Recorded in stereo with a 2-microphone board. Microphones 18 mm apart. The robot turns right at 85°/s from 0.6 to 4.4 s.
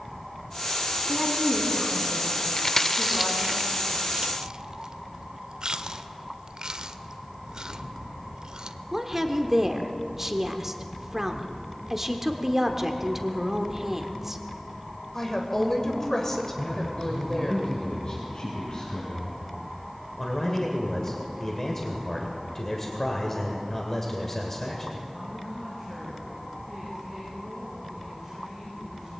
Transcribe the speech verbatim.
E assim episódio. What have you there? She asked, frowning, as she took the object into her own hands. I have only to press it. I'm there. On arriving at the woods, the advance group party, to their surprise and not less to their satisfaction,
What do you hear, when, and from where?
1.1 s a woman speaking: straight ahead, 3.5 m; by 3.6 s 150° right, 3.5 m
2.6 s chewing: 35° left (ahead or behind), 0.5 m; by 8.8 s 50° right (ahead or behind), 0.5 m
8.9 s a woman speaking: 20° right (ahead or behind), 1.0 m
15.1 s a woman speaking: 35° left (ahead or behind), 2 m
16.6 s a man speaking: 60° left (ahead or behind), 3.5 m
20.2 s a man speaking: 25° left (ahead or behind), 1.8 m
25.1 s a woman speaking: 20° left (ahead or behind), 5 m